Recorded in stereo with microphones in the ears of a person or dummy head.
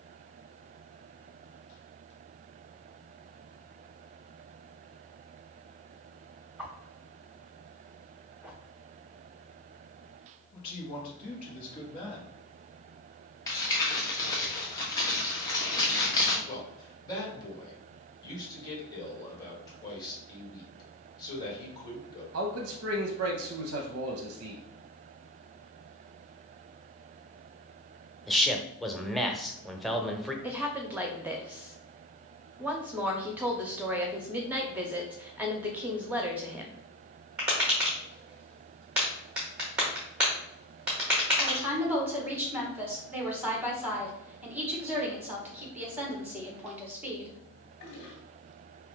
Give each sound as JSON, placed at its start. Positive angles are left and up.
{"t": 6.6, "sound": "a whoosh", "side_deg": -10, "distance_m": 0.8}
{"t": 10.5, "sound": "a man speaking", "side_deg": 30, "distance_m": 1.6}
{"t": 13.5, "sound": "crumpling", "side_deg": 15, "distance_m": 1.2}
{"t": 16.5, "sound": "a man speaking", "side_deg": 20, "distance_m": 2.5}
{"t": 22.3, "sound": "a man speaking", "side_deg": -85, "distance_m": 0.6}
{"t": 28.3, "sound": "a man speaking", "side_deg": 0, "distance_m": 0.6}
{"t": 30.4, "sound": "a woman speaking", "side_deg": -10, "distance_m": 0.6}
{"t": 37.4, "sound": "tapping", "side_deg": -10, "distance_m": 0.8}
{"t": 41.4, "sound": "a woman speaking", "side_deg": -10, "distance_m": 1.5}
{"t": 47.8, "sound": "a toilet flushing", "side_deg": 60, "distance_m": 2.0}